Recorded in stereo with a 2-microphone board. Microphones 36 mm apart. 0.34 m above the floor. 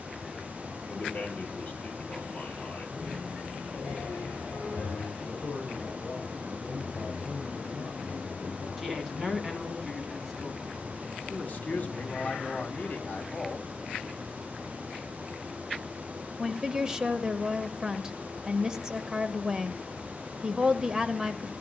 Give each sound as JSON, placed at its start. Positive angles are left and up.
{"t": 0.9, "sound": "a man speaking", "side_deg": 35, "distance_m": 7.5}
{"t": 3.0, "sound": "a piano", "side_deg": 35, "distance_m": 4.5}
{"t": 5.2, "sound": "a man speaking", "side_deg": 55, "distance_m": 8.5}
{"t": 8.8, "sound": "a woman speaking", "side_deg": -5, "distance_m": 3.0}
{"t": 11.3, "sound": "a man speaking", "side_deg": 45, "distance_m": 2.5}
{"t": 16.4, "sound": "a woman speaking", "side_deg": -20, "distance_m": 0.9}